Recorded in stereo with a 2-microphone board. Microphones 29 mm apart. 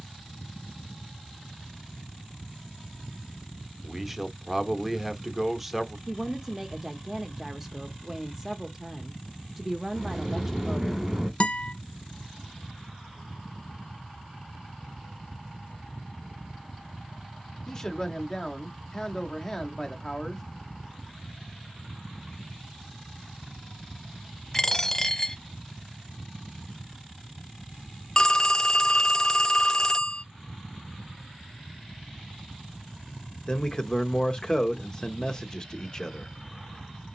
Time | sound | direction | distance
3.8 | a man speaking | 10° right (ahead or behind) | 0.9 m
6.1 | a woman speaking | 15° right (ahead or behind) | 0.9 m
9.9 | a sliding door | 15° right (ahead or behind) | 1.3 m
11.4 | a guitar | 40° left (ahead or behind) | 1.3 m
17.7 | a man speaking | 20° left (ahead or behind) | 0.9 m
24.5 | a dropped coin | 15° left (ahead or behind) | 0.8 m
28.2 | a phone ringing | 20° left (ahead or behind) | 0.5 m
33.5 | a man speaking | 25° left (ahead or behind) | 0.9 m